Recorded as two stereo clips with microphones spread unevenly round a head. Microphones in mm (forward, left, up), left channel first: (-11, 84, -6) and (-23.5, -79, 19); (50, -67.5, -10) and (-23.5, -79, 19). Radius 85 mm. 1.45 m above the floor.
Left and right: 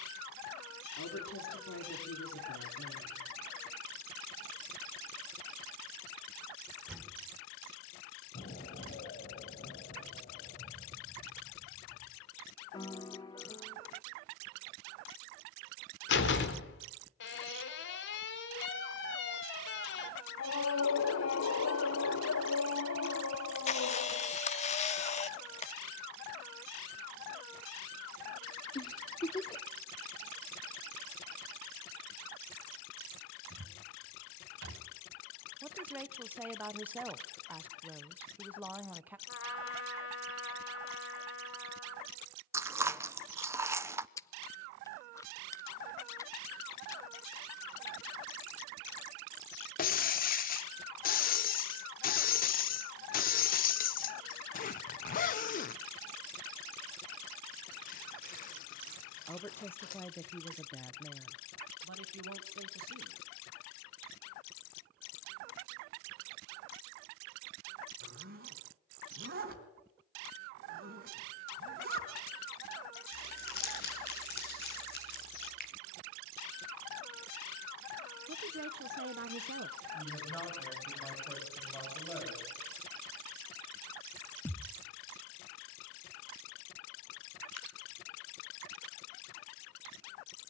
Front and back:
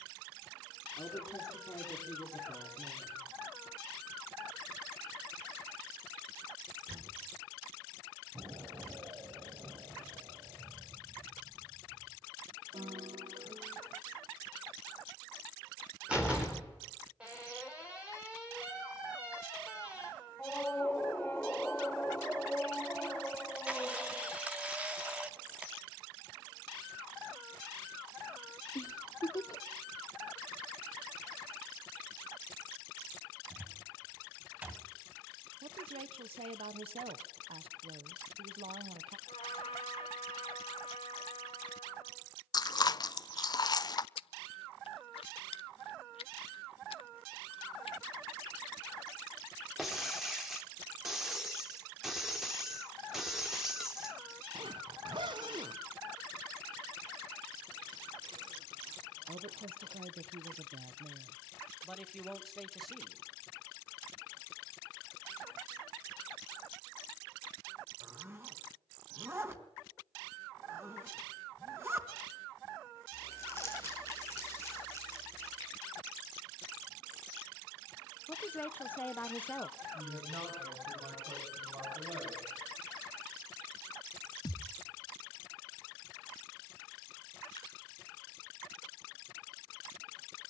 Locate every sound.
1.0 s a woman speaking: 80° left, 3.5 m
6.9 s a door slam: straight behind, 4 m
8.3 s an explosion: 130° left, 4 m
12.7 s a piano: 155° left, 1.3 m
16.1 s a door slam: 110° left, 3 m
20.4 s a scream: 95° left, 0.8 m
23.3 s a camera shutter: 135° left, 1.2 m
28.8 s a giggle: 40° left, 1.0 m
33.5 s a cupboard door: 105° right, 4 m
35.6 s a woman speaking: 175° right, 1.2 m
39.3 s a trumpet: 60° left, 4 m
42.5 s chewing: 15° right, 0.8 m
44.2 s chewing: 10° left, 0.6 m
49.8 s breaking glass: 120° left, 1.4 m
54.5 s a zipper: 130° left, 0.6 m
59.3 s a woman speaking: 165° left, 0.7 m
61.8 s a man speaking: 85° right, 1.7 m
68.0 s a zipper: 125° right, 3.5 m
73.1 s crumpling: 120° left, 8.5 m
75.6 s a finger snap: 125° left, 3.5 m
78.3 s a woman speaking: 55° right, 1.0 m
79.9 s a woman speaking: 160° left, 9.5 m
84.5 s a thud: straight ahead, 1.0 m
87.6 s dripping: 70° left, 2 m